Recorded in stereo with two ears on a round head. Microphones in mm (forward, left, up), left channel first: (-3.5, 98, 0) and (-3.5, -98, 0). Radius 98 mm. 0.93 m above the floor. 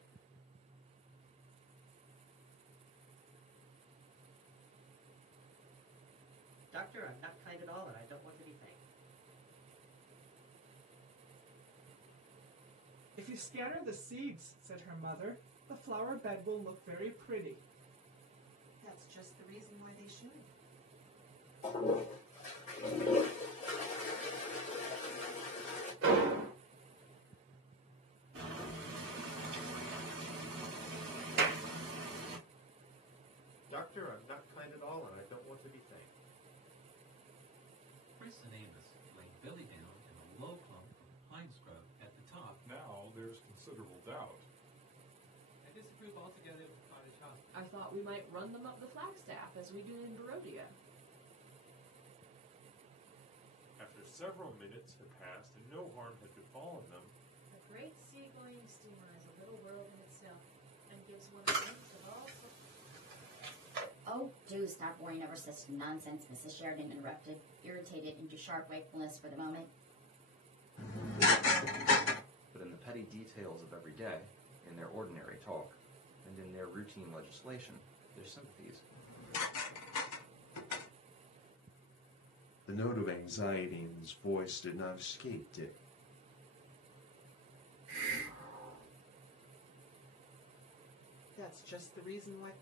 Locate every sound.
6.7 s a man speaking: 60° right (ahead or behind), 1.5 m
13.2 s a woman speaking: 45° right (ahead or behind), 0.7 m
18.8 s a woman speaking: 35° right (ahead or behind), 1.3 m
21.6 s a toilet flushing: 35° left (ahead or behind), 1.2 m
26.0 s an explosion: 60° right (ahead or behind), 0.9 m
28.4 s boiling: 55° right (ahead or behind), 1.3 m
31.4 s a clap: 45° right (ahead or behind), 0.7 m
33.7 s a man speaking: 30° left (ahead or behind), 0.8 m
38.2 s a man speaking: 65° right (ahead or behind), 1.5 m
42.6 s a man speaking: 10° right (ahead or behind), 0.8 m
45.6 s a man speaking: 50° left (ahead or behind), 1.4 m
47.5 s a woman speaking: 65° right (ahead or behind), 0.6 m
53.8 s a man speaking: centre (ahead or behind), 0.7 m
57.5 s a woman speaking: 35° right (ahead or behind), 1.6 m
61.5 s a camera shutter: 45° right (ahead or behind), 1.2 m
64.1 s a woman speaking: 35° right (ahead or behind), 1.6 m
70.8 s dishes clattering: 70° left (ahead or behind), 1.2 m
72.5 s a man speaking: 5° right (ahead or behind), 0.6 m
78.9 s dishes clattering: 75° left (ahead or behind), 0.6 m
82.7 s a man speaking: 55° left (ahead or behind), 0.6 m
87.9 s a hiss: 60° right (ahead or behind), 0.9 m
91.4 s a woman speaking: 50° left (ahead or behind), 0.9 m